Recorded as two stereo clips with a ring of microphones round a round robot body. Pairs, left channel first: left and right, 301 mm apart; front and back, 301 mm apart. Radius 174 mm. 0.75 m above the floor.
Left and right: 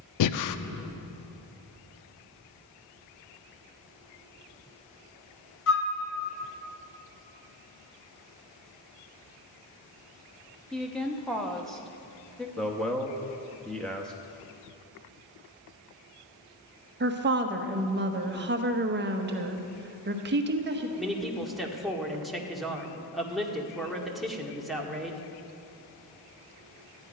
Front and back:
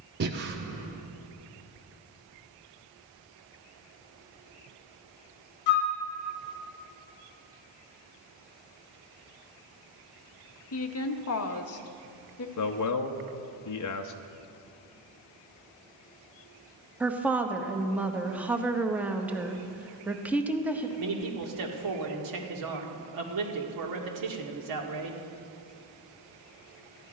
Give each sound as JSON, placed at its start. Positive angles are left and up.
{"t": 0.2, "sound": "breathing", "azimuth_deg": 120, "distance_m": 0.5}
{"t": 5.7, "sound": "a flute", "azimuth_deg": 35, "distance_m": 1.4}
{"t": 10.7, "sound": "a woman speaking", "azimuth_deg": 0, "distance_m": 0.9}
{"t": 12.6, "sound": "a man speaking", "azimuth_deg": 0, "distance_m": 0.7}
{"t": 17.0, "sound": "a woman speaking", "azimuth_deg": -100, "distance_m": 1.1}
{"t": 21.0, "sound": "a man speaking", "azimuth_deg": 180, "distance_m": 1.9}